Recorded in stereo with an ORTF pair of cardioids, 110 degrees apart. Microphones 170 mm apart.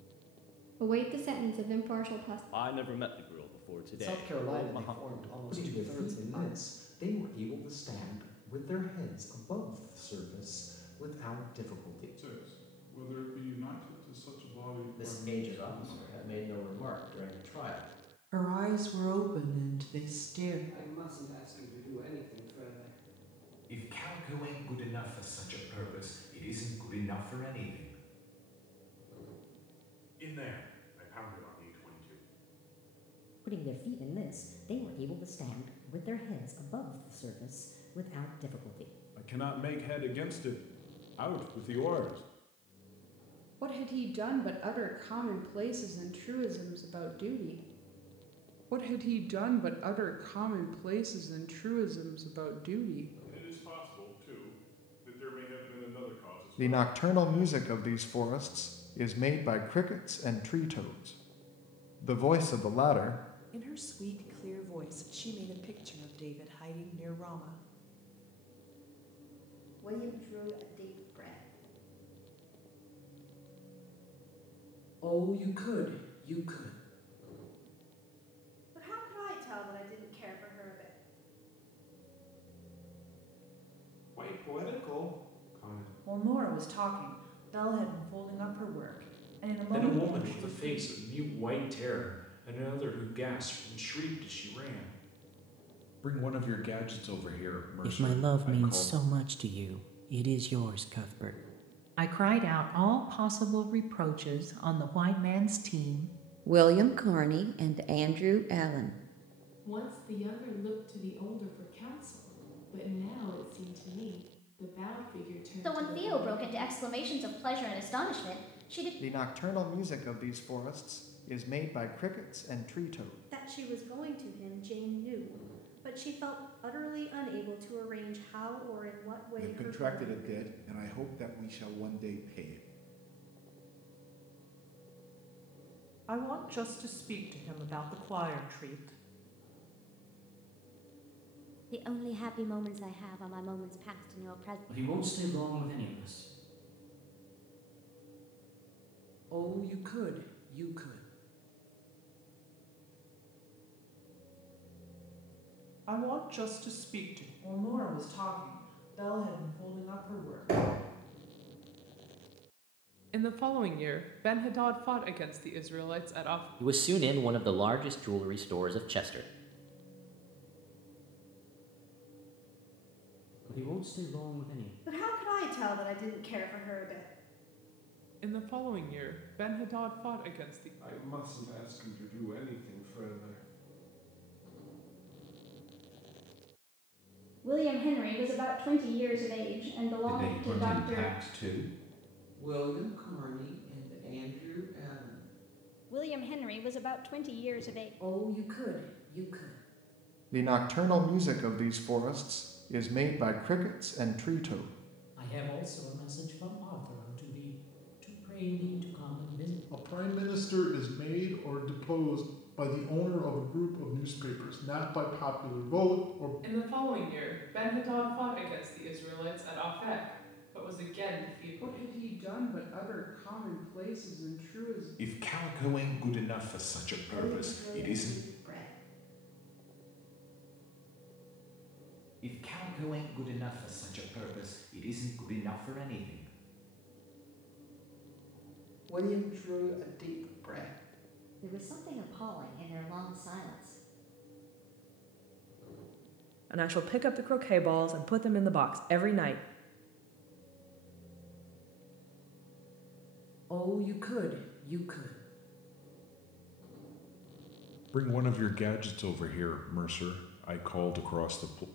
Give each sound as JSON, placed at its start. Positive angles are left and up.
{"t": 0.8, "sound": "a woman speaking", "azimuth_deg": -55, "distance_m": 0.8}
{"t": 2.5, "sound": "a man speaking", "azimuth_deg": 70, "distance_m": 0.7}
{"t": 3.9, "sound": "a man speaking", "azimuth_deg": -5, "distance_m": 2.0}
{"t": 5.5, "sound": "a man speaking", "azimuth_deg": 40, "distance_m": 3.0}
{"t": 12.2, "sound": "a man speaking", "azimuth_deg": 45, "distance_m": 2.0}
{"t": 15.0, "sound": "a man speaking", "azimuth_deg": 45, "distance_m": 3.0}
{"t": 18.3, "sound": "a woman speaking", "azimuth_deg": -65, "distance_m": 1.4}
{"t": 20.7, "sound": "a man speaking", "azimuth_deg": -65, "distance_m": 3.0}
{"t": 23.7, "sound": "a man speaking", "azimuth_deg": 10, "distance_m": 4.5}
{"t": 30.2, "sound": "a man speaking", "azimuth_deg": 10, "distance_m": 4.0}
{"t": 33.5, "sound": "a man speaking", "azimuth_deg": 35, "distance_m": 0.7}
{"t": 39.2, "sound": "a man speaking", "azimuth_deg": 65, "distance_m": 0.9}
{"t": 43.6, "sound": "a woman speaking", "azimuth_deg": -35, "distance_m": 1.3}
{"t": 48.7, "sound": "a woman speaking", "azimuth_deg": -65, "distance_m": 0.8}
{"t": 53.3, "sound": "a man speaking", "azimuth_deg": 15, "distance_m": 3.0}
{"t": 56.6, "sound": "a man speaking", "azimuth_deg": 45, "distance_m": 0.7}
{"t": 63.5, "sound": "a woman speaking", "azimuth_deg": 0, "distance_m": 1.2}
{"t": 69.8, "sound": "a woman speaking", "azimuth_deg": 15, "distance_m": 3.0}
{"t": 75.0, "sound": "a woman speaking", "azimuth_deg": 55, "distance_m": 2.0}
{"t": 78.8, "sound": "a woman speaking", "azimuth_deg": -20, "distance_m": 2.5}
{"t": 84.2, "sound": "a man speaking", "azimuth_deg": 35, "distance_m": 2.5}
{"t": 86.1, "sound": "a woman speaking", "azimuth_deg": -60, "distance_m": 1.4}
{"t": 89.7, "sound": "a man speaking", "azimuth_deg": 0, "distance_m": 3.0}
{"t": 96.0, "sound": "a man speaking", "azimuth_deg": 35, "distance_m": 1.2}
{"t": 97.8, "sound": "a man speaking", "azimuth_deg": -35, "distance_m": 0.5}
{"t": 102.0, "sound": "a woman speaking", "azimuth_deg": -65, "distance_m": 0.7}
{"t": 106.5, "sound": "a woman speaking", "azimuth_deg": -55, "distance_m": 0.6}
{"t": 109.7, "sound": "a woman speaking", "azimuth_deg": 40, "distance_m": 3.5}
{"t": 115.6, "sound": "a woman speaking", "azimuth_deg": 5, "distance_m": 1.6}
{"t": 119.0, "sound": "a man speaking", "azimuth_deg": 45, "distance_m": 0.8}
{"t": 123.3, "sound": "a woman speaking", "azimuth_deg": -60, "distance_m": 1.3}
{"t": 129.4, "sound": "a man speaking", "azimuth_deg": -70, "distance_m": 1.1}
{"t": 136.1, "sound": "a woman speaking", "azimuth_deg": -15, "distance_m": 1.3}
{"t": 141.7, "sound": "a woman speaking", "azimuth_deg": -5, "distance_m": 0.8}
{"t": 144.7, "sound": "a man speaking", "azimuth_deg": -60, "distance_m": 2.5}
{"t": 149.3, "sound": "a woman speaking", "azimuth_deg": -65, "distance_m": 1.0}
{"t": 155.9, "sound": "a woman speaking", "azimuth_deg": -40, "distance_m": 1.4}
{"t": 157.4, "sound": "a woman speaking", "azimuth_deg": 20, "distance_m": 4.0}
{"t": 160.5, "sound": "knocking", "azimuth_deg": -65, "distance_m": 2.5}
{"t": 163.1, "sound": "a woman speaking", "azimuth_deg": -65, "distance_m": 0.6}
{"t": 166.6, "sound": "a man speaking", "azimuth_deg": -30, "distance_m": 0.7}
{"t": 173.5, "sound": "a man speaking", "azimuth_deg": 25, "distance_m": 0.7}
{"t": 174.9, "sound": "a woman speaking", "azimuth_deg": 50, "distance_m": 1.8}
{"t": 178.2, "sound": "a woman speaking", "azimuth_deg": -55, "distance_m": 0.6}
{"t": 180.8, "sound": "a man speaking", "azimuth_deg": -10, "distance_m": 4.0}
{"t": 187.4, "sound": "a woman speaking", "azimuth_deg": -15, "distance_m": 1.5}
{"t": 190.1, "sound": "a man speaking", "azimuth_deg": 0, "distance_m": 4.0}
{"t": 192.4, "sound": "a woman speaking", "azimuth_deg": -45, "distance_m": 3.5}
{"t": 195.9, "sound": "a woman speaking", "azimuth_deg": 40, "distance_m": 0.6}
{"t": 198.0, "sound": "a woman speaking", "azimuth_deg": -15, "distance_m": 3.5}
{"t": 200.3, "sound": "a man speaking", "azimuth_deg": -35, "distance_m": 0.9}
{"t": 205.2, "sound": "a man speaking", "azimuth_deg": 70, "distance_m": 1.9}
{"t": 209.7, "sound": "a man speaking", "azimuth_deg": 25, "distance_m": 1.8}
{"t": 216.4, "sound": "a woman speaking", "azimuth_deg": -60, "distance_m": 4.0}
{"t": 221.6, "sound": "a woman speaking", "azimuth_deg": 15, "distance_m": 1.7}
{"t": 225.0, "sound": "a man speaking", "azimuth_deg": 45, "distance_m": 1.5}
{"t": 227.1, "sound": "a woman speaking", "azimuth_deg": -55, "distance_m": 1.7}
{"t": 232.2, "sound": "a man speaking", "azimuth_deg": -5, "distance_m": 1.4}
{"t": 238.9, "sound": "a woman speaking", "azimuth_deg": 5, "distance_m": 3.5}
{"t": 241.4, "sound": "a woman speaking", "azimuth_deg": -30, "distance_m": 1.1}
{"t": 246.5, "sound": "a woman speaking", "azimuth_deg": -60, "distance_m": 0.6}
{"t": 253.5, "sound": "a woman speaking", "azimuth_deg": 10, "distance_m": 1.4}
{"t": 257.9, "sound": "a man speaking", "azimuth_deg": 45, "distance_m": 0.7}